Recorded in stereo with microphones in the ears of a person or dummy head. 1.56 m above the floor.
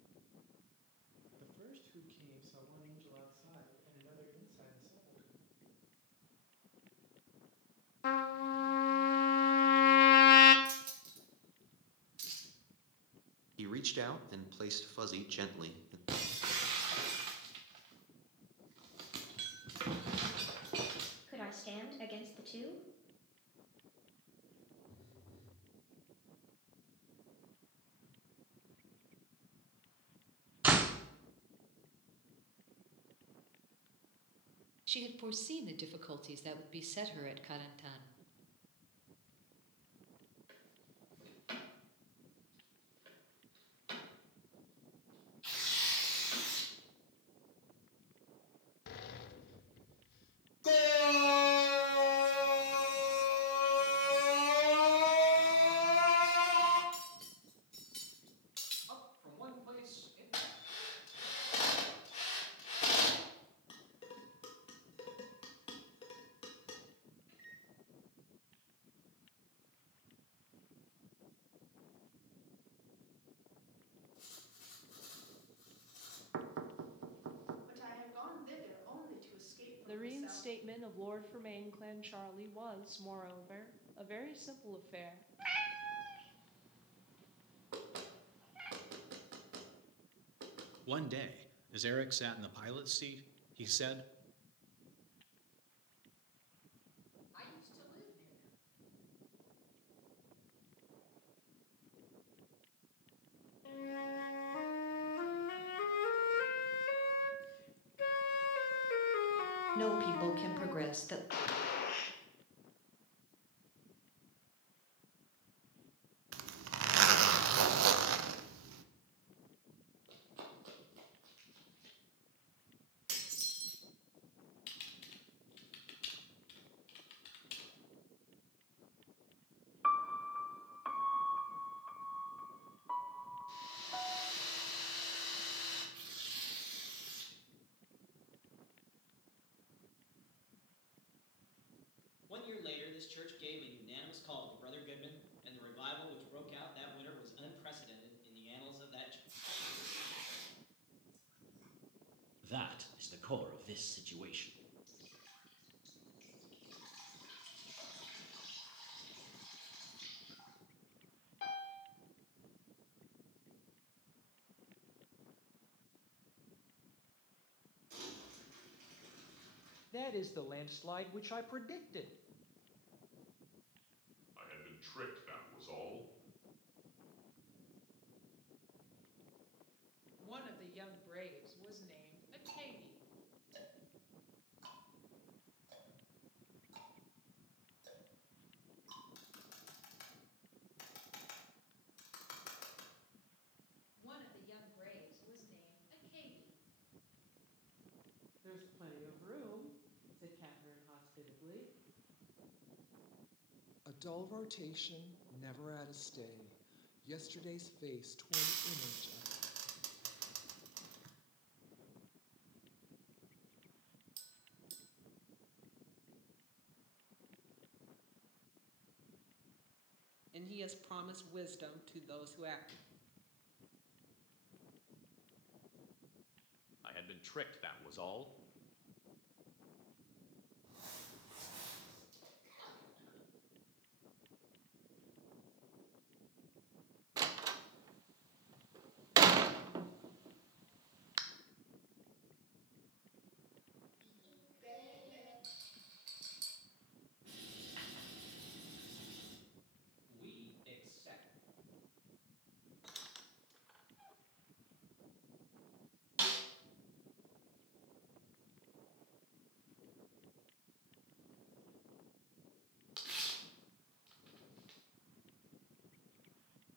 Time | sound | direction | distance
1.4 | a man speaking | 45° right (ahead or behind) | 1.0 m
8.0 | a trumpet | 45° left (ahead or behind) | 0.6 m
10.7 | keys jangling | 50° right (ahead or behind) | 3.5 m
13.6 | a man speaking | 80° right | 0.8 m
16.1 | breaking glass | 20° right (ahead or behind) | 0.7 m
21.3 | a woman speaking | centre (ahead or behind) | 1.4 m
24.9 | a phone buzzing | 35° left (ahead or behind) | 1.7 m
30.6 | a door slam | 10° right (ahead or behind) | 0.6 m
34.9 | a woman speaking | 40° right (ahead or behind) | 1.0 m
40.5 | a drawer | 25° right (ahead or behind) | 3 m
45.4 | tearing paper | 5° left (ahead or behind) | 6 m
48.9 | a sliding door | 55° left (ahead or behind) | 0.5 m
50.6 | a shout | 55° left (ahead or behind) | 2.5 m
56.9 | cutlery clinking | centre (ahead or behind) | 3 m
58.9 | a man speaking | 85° right | 2.5 m
60.3 | a drill | 35° left (ahead or behind) | 2.5 m
63.7 | dishes clattering | 30° left (ahead or behind) | 1.3 m
67.3 | a microwave | 15° right (ahead or behind) | 6 m
74.2 | writing | 40° left (ahead or behind) | 3 m
76.3 | knocking | 70° right (ahead or behind) | 0.9 m
77.7 | a woman speaking | 75° right (ahead or behind) | 3.5 m
79.9 | a woman speaking | 10° right (ahead or behind) | 0.6 m
85.4 | a cat meowing | 5° right (ahead or behind) | 0.8 m
87.7 | knocking | 60° right (ahead or behind) | 1.4 m
90.9 | a man speaking | 65° right (ahead or behind) | 0.6 m
97.3 | a woman speaking | 20° left (ahead or behind) | 4 m
103.7 | a flute | 50° left (ahead or behind) | 0.7 m
109.8 | a woman speaking | 10° left (ahead or behind) | 1.3 m
111.3 | a gunshot | 55° left (ahead or behind) | 0.8 m
116.3 | a zipper | 80° right | 0.7 m
120.1 | running footsteps | 45° right (ahead or behind) | 2 m
123.1 | dishes clattering | 75° right (ahead or behind) | 3.5 m
124.7 | typing on a keyboard | 30° left (ahead or behind) | 1.2 m
129.8 | a piano | centre (ahead or behind) | 0.6 m
133.5 | a hair dryer | 30° left (ahead or behind) | 4 m
135.9 | tearing paper | 35° right (ahead or behind) | 5 m
142.3 | a man speaking | 35° left (ahead or behind) | 2.5 m
149.3 | tearing paper | 60° right (ahead or behind) | 4.5 m
152.4 | a man speaking | 45° right (ahead or behind) | 0.9 m
154.9 | dripping | 5° left (ahead or behind) | 6 m
161.4 | a piano | 40° left (ahead or behind) | 1.5 m
167.9 | crumpling | 50° right (ahead or behind) | 5 m
169.9 | a man speaking | 20° left (ahead or behind) | 0.6 m
174.4 | a man speaking | 10° right (ahead or behind) | 3 m
180.2 | a woman speaking | centre (ahead or behind) | 1.8 m
182.4 | ticking | 50° right (ahead or behind) | 3 m
189.2 | typing on a keyboard | 50° left (ahead or behind) | 1.8 m
194.0 | a woman speaking | 75° left (ahead or behind) | 1.7 m
198.4 | a woman speaking | 25° right (ahead or behind) | 1.0 m
203.8 | a woman speaking | 20° left (ahead or behind) | 0.5 m
208.3 | frying | 75° right (ahead or behind) | 0.9 m
214.2 | a bell | 50° right (ahead or behind) | 1.4 m
220.3 | a woman speaking | 35° right (ahead or behind) | 0.9 m
222.7 | a drawer | 55° left (ahead or behind) | 2.5 m
226.8 | a man speaking | 25° left (ahead or behind) | 0.5 m
230.6 | crumpling | 25° right (ahead or behind) | 2.5 m
232.1 | a splash | 55° right (ahead or behind) | 3.5 m
237.2 | a door slam | 20° right (ahead or behind) | 0.5 m
244.0 | singing | 5° right (ahead or behind) | 3 m
245.4 | a rattle | 55° right (ahead or behind) | 2.5 m
247.2 | writing | 35° right (ahead or behind) | 5 m
250.1 | a man speaking | 30° right (ahead or behind) | 4 m
252.8 | a squeak | centre (ahead or behind) | 0.7 m
256.2 | a snare drum | 15° right (ahead or behind) | 1.7 m
263.0 | tearing paper | 10° right (ahead or behind) | 1.3 m